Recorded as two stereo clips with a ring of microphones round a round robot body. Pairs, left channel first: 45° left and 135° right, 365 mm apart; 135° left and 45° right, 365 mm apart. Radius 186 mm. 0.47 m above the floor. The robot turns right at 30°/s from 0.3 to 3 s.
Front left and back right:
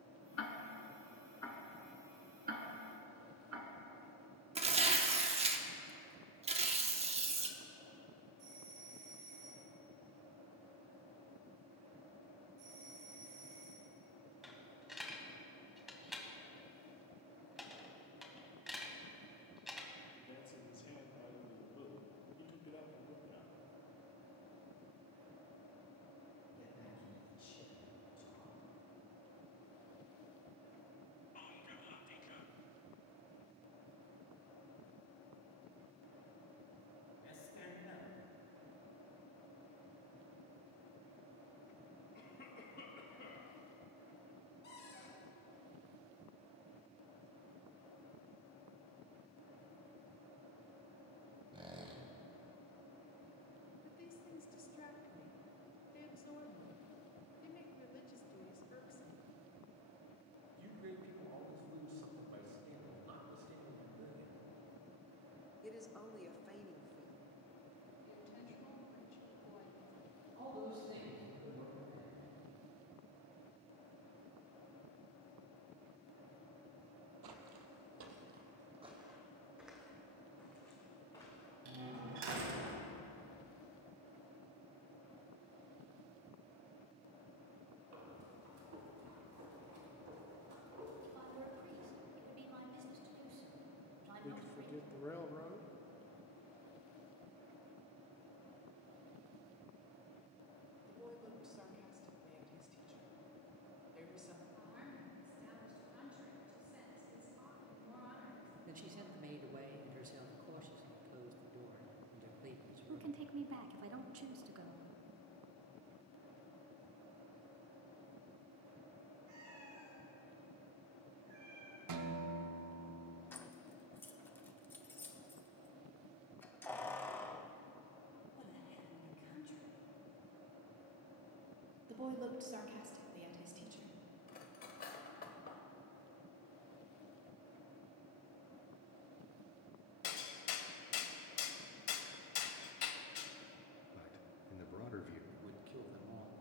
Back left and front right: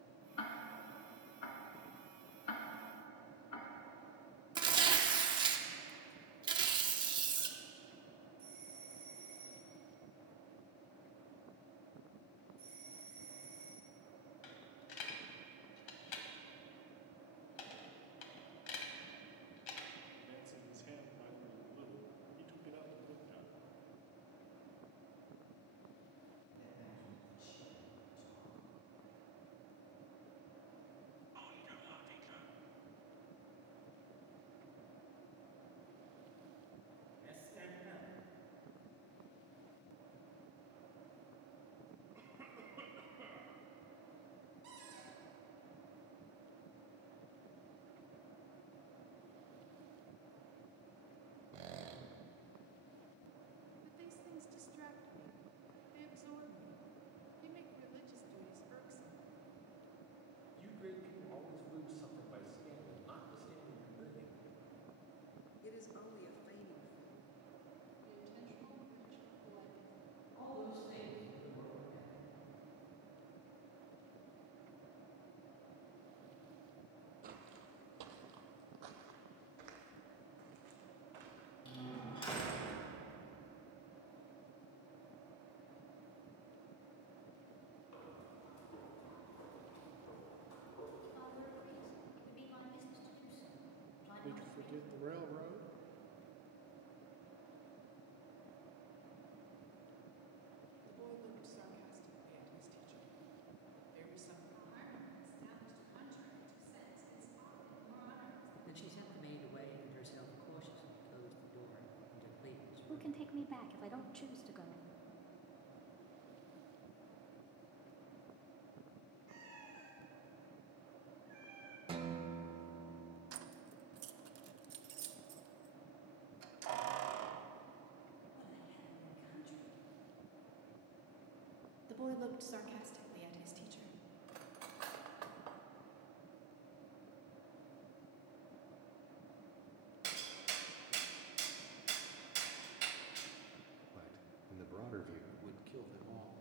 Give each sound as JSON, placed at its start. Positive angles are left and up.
{"t": 0.4, "sound": "ticking", "azimuth_deg": 95, "distance_m": 1.5}
{"t": 4.5, "sound": "tearing paper", "azimuth_deg": -100, "distance_m": 0.9}
{"t": 8.4, "sound": "a doorbell", "azimuth_deg": -120, "distance_m": 4.5}
{"t": 14.4, "sound": "a dropped coin", "azimuth_deg": 135, "distance_m": 1.5}
{"t": 20.1, "sound": "a man speaking", "azimuth_deg": -25, "distance_m": 1.6}
{"t": 26.6, "sound": "a man speaking", "azimuth_deg": 120, "distance_m": 3.0}
{"t": 31.4, "sound": "whispering", "azimuth_deg": 20, "distance_m": 0.9}
{"t": 37.2, "sound": "a man speaking", "azimuth_deg": 40, "distance_m": 4.0}
{"t": 42.1, "sound": "a cough", "azimuth_deg": 30, "distance_m": 1.3}
{"t": 44.6, "sound": "a cupboard door", "azimuth_deg": -15, "distance_m": 3.5}
{"t": 51.5, "sound": "a squeak", "azimuth_deg": -60, "distance_m": 1.3}
{"t": 53.8, "sound": "a woman speaking", "azimuth_deg": -15, "distance_m": 1.3}
{"t": 60.6, "sound": "a man speaking", "azimuth_deg": -135, "distance_m": 2.5}
{"t": 65.6, "sound": "a woman speaking", "azimuth_deg": 135, "distance_m": 0.9}
{"t": 68.0, "sound": "a woman speaking", "azimuth_deg": 25, "distance_m": 3.5}
{"t": 70.3, "sound": "a man speaking", "azimuth_deg": 170, "distance_m": 4.0}
{"t": 77.2, "sound": "footsteps", "azimuth_deg": -110, "distance_m": 1.0}
{"t": 81.7, "sound": "a door slam", "azimuth_deg": -150, "distance_m": 2.5}
{"t": 87.9, "sound": "breathing", "azimuth_deg": 180, "distance_m": 3.0}
{"t": 91.0, "sound": "a woman speaking", "azimuth_deg": 180, "distance_m": 2.0}
{"t": 94.2, "sound": "a man speaking", "azimuth_deg": -30, "distance_m": 0.8}
{"t": 100.9, "sound": "a woman speaking", "azimuth_deg": -45, "distance_m": 2.0}
{"t": 104.5, "sound": "a woman speaking", "azimuth_deg": -50, "distance_m": 4.5}
{"t": 108.7, "sound": "a man speaking", "azimuth_deg": 170, "distance_m": 1.1}
{"t": 112.9, "sound": "a woman speaking", "azimuth_deg": -140, "distance_m": 0.8}
{"t": 119.3, "sound": "a cat meowing", "azimuth_deg": -95, "distance_m": 4.0}
{"t": 121.9, "sound": "a guitar", "azimuth_deg": -115, "distance_m": 0.9}
{"t": 123.3, "sound": "keys jangling", "azimuth_deg": -35, "distance_m": 0.6}
{"t": 128.3, "sound": "a woman speaking", "azimuth_deg": 115, "distance_m": 2.5}
{"t": 131.9, "sound": "a woman speaking", "azimuth_deg": -80, "distance_m": 1.4}
{"t": 134.3, "sound": "cutlery clinking", "azimuth_deg": -20, "distance_m": 1.0}
{"t": 140.0, "sound": "hammering", "azimuth_deg": 20, "distance_m": 1.0}
{"t": 143.9, "sound": "a man speaking", "azimuth_deg": 25, "distance_m": 0.8}
{"t": 145.3, "sound": "a man speaking", "azimuth_deg": -100, "distance_m": 1.2}